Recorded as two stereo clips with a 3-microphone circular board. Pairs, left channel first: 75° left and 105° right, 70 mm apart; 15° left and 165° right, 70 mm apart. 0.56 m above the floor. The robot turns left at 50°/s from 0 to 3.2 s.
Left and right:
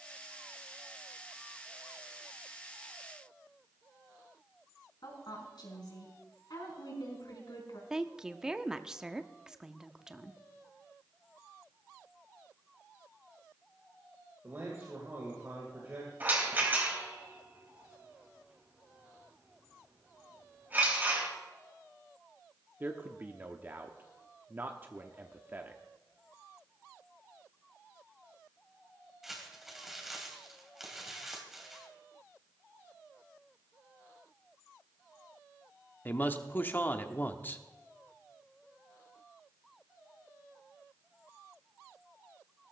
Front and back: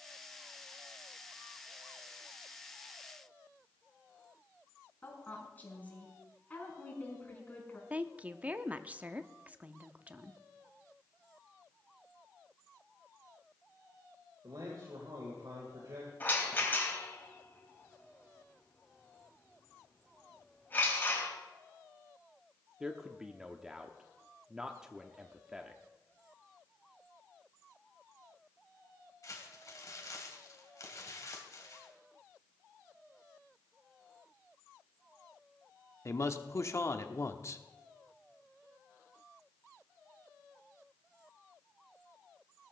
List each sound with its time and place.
5.0 s a woman speaking: 85° left, 5 m
7.9 s a woman speaking: 165° right, 0.6 m
14.4 s a man speaking: 160° right, 3 m
16.2 s a rattle: 45° right, 3.5 m
22.8 s a man speaking: 90° right, 0.8 m
29.2 s crumpling: 20° right, 3 m
36.0 s a man speaking: 25° left, 1.0 m